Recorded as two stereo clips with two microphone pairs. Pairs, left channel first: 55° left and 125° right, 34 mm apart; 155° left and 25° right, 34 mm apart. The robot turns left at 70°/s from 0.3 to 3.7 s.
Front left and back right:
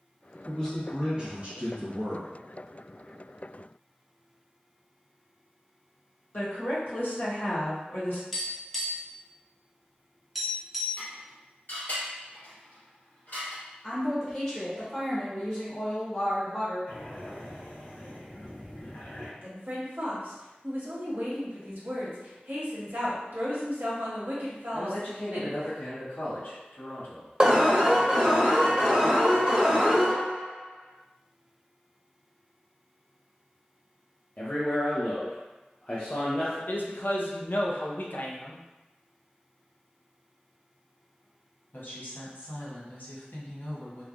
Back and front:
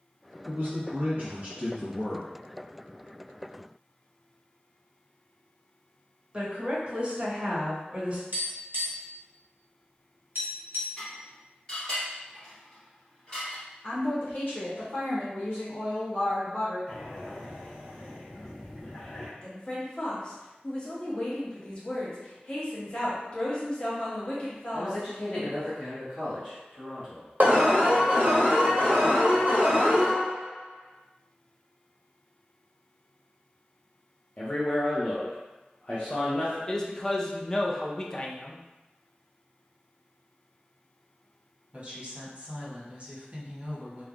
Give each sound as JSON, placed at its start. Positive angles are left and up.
{"t": 0.5, "sound": "a man speaking", "azimuth_deg": -5, "distance_m": 1.3}
{"t": 6.3, "sound": "a woman speaking", "azimuth_deg": 35, "distance_m": 1.0}
{"t": 8.3, "sound": "tapping", "azimuth_deg": -35, "distance_m": 0.9}
{"t": 11.0, "sound": "dishes clattering", "azimuth_deg": 90, "distance_m": 1.4}
{"t": 13.8, "sound": "a woman speaking", "azimuth_deg": 125, "distance_m": 1.0}
{"t": 16.9, "sound": "breathing", "azimuth_deg": 80, "distance_m": 1.4}
{"t": 19.4, "sound": "a woman speaking", "azimuth_deg": -150, "distance_m": 0.9}
{"t": 24.7, "sound": "a man speaking", "azimuth_deg": 70, "distance_m": 0.9}
{"t": 27.4, "sound": "an alarm", "azimuth_deg": -50, "distance_m": 1.1}
{"t": 34.4, "sound": "a man speaking", "azimuth_deg": 95, "distance_m": 0.6}
{"t": 36.7, "sound": "a man speaking", "azimuth_deg": 80, "distance_m": 0.5}
{"t": 41.7, "sound": "a woman speaking", "azimuth_deg": 30, "distance_m": 1.0}